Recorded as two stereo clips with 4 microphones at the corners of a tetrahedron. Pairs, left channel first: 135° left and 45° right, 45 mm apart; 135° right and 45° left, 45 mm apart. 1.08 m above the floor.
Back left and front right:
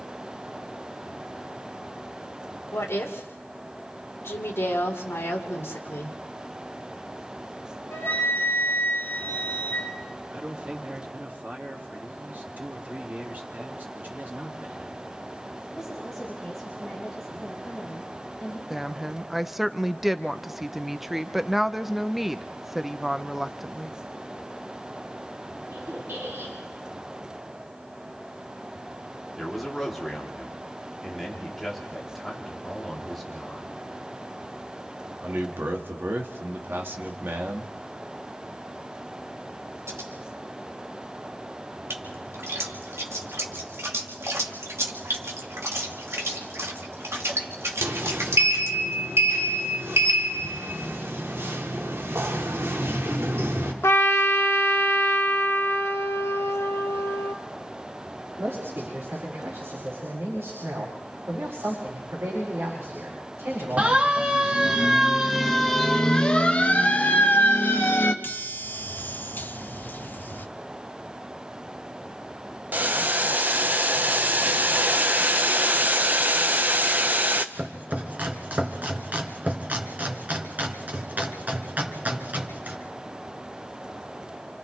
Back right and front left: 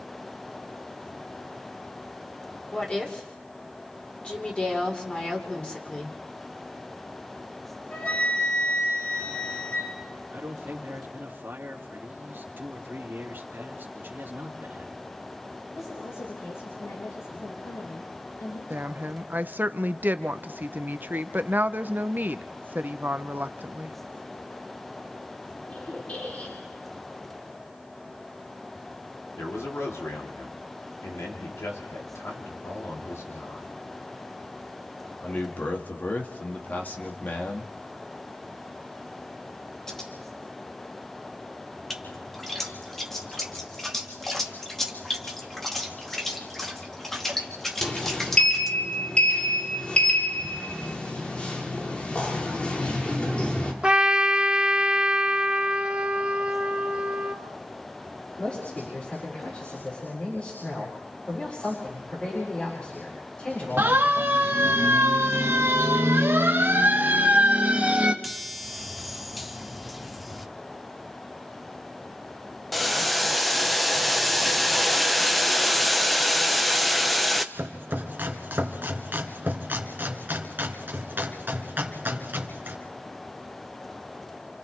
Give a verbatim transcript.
What if? Jimmie Dale smiled whimsically. I don't think there's been a fire for at least two or three years past, but she has not been. This is also the case with the magnificent Lord Paladin. And... Damn him. I certainly did want to see Dimitri, but now there's no need, said Yvonne reluctantly. There was a rosary on him, and then he just had time to call on his God. A new birth of earth and the passing of man. Most speakers have been conscious of this in a nameless realm, a real something pervading the atmosphere, tangible.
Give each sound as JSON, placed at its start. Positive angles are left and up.
{"t": 2.7, "sound": "a woman speaking", "azimuth_deg": 160, "distance_m": 3.0}
{"t": 7.9, "sound": "a flute", "azimuth_deg": 175, "distance_m": 9.5}
{"t": 10.3, "sound": "a man speaking", "azimuth_deg": 5, "distance_m": 3.0}
{"t": 15.7, "sound": "a woman speaking", "azimuth_deg": -140, "distance_m": 5.0}
{"t": 18.7, "sound": "a woman speaking", "azimuth_deg": 40, "distance_m": 0.8}
{"t": 25.7, "sound": "a squeak", "azimuth_deg": -80, "distance_m": 9.5}
{"t": 29.4, "sound": "a man speaking", "azimuth_deg": -135, "distance_m": 3.0}
{"t": 35.2, "sound": "a man speaking", "azimuth_deg": -85, "distance_m": 1.9}
{"t": 39.9, "sound": "scissors", "azimuth_deg": -55, "distance_m": 5.5}
{"t": 41.9, "sound": "a splash", "azimuth_deg": -50, "distance_m": 2.5}
{"t": 47.8, "sound": "a sliding door", "azimuth_deg": -70, "distance_m": 2.5}
{"t": 53.8, "sound": "a trumpet", "azimuth_deg": 115, "distance_m": 1.7}
{"t": 58.4, "sound": "a man speaking", "azimuth_deg": -70, "distance_m": 7.5}
{"t": 63.8, "sound": "a siren", "azimuth_deg": 10, "distance_m": 2.0}
{"t": 68.2, "sound": "a chime", "azimuth_deg": 135, "distance_m": 0.7}
{"t": 72.7, "sound": "boiling", "azimuth_deg": -45, "distance_m": 0.8}
{"t": 77.5, "sound": "chopping", "azimuth_deg": 5, "distance_m": 2.5}